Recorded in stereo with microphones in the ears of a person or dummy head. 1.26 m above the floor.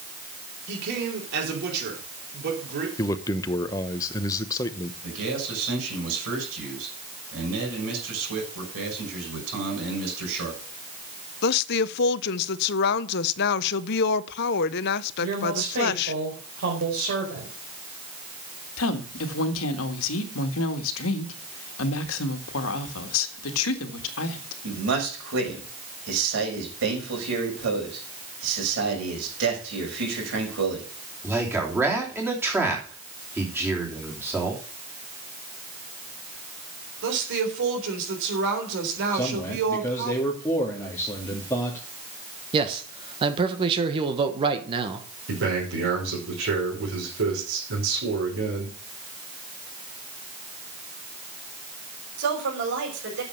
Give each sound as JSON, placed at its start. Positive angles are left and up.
{"t": 0.7, "sound": "a man speaking", "side_deg": -65, "distance_m": 4.5}
{"t": 3.0, "sound": "a man speaking", "side_deg": 20, "distance_m": 0.9}
{"t": 5.0, "sound": "a man speaking", "side_deg": -75, "distance_m": 6.5}
{"t": 11.4, "sound": "a woman speaking", "side_deg": 60, "distance_m": 0.7}
{"t": 15.2, "sound": "a woman speaking", "side_deg": -65, "distance_m": 4.5}
{"t": 18.8, "sound": "a woman speaking", "side_deg": 85, "distance_m": 1.6}
{"t": 24.6, "sound": "a man speaking", "side_deg": -70, "distance_m": 6.0}
{"t": 31.2, "sound": "a man speaking", "side_deg": -10, "distance_m": 3.5}
{"t": 37.0, "sound": "a woman speaking", "side_deg": -75, "distance_m": 3.5}
{"t": 39.1, "sound": "a man speaking", "side_deg": 15, "distance_m": 2.5}
{"t": 42.5, "sound": "a man speaking", "side_deg": -30, "distance_m": 1.3}
{"t": 45.3, "sound": "a man speaking", "side_deg": -70, "distance_m": 5.5}
{"t": 52.2, "sound": "a woman speaking", "side_deg": -65, "distance_m": 6.5}